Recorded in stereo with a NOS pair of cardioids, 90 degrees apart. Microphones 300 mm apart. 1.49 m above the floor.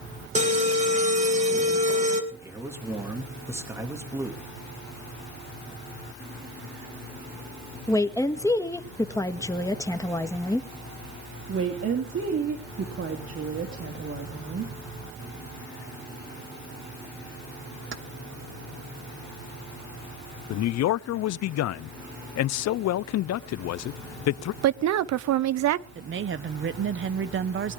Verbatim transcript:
The air was warm, the sky was blue. Wait and see, replied Julia tantalizingly. Wait and see, replied Julia tantalizingly. The New Yorker was begun, and so well conducted was it that... Th- but now perform exact... It may have been written in Henry Dunbar's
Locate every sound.
0.3 s an alarm: 25° right, 3 m
2.3 s a man speaking: 10° right, 2.5 m
7.9 s a woman speaking: 10° left, 1.6 m
11.5 s a woman speaking: 45° right, 2.5 m
17.9 s keys jangling: 40° right, 1.5 m
20.5 s a man speaking: 65° left, 0.6 m
24.6 s a woman speaking: 65° right, 0.8 m
25.9 s a woman speaking: 40° right, 1.0 m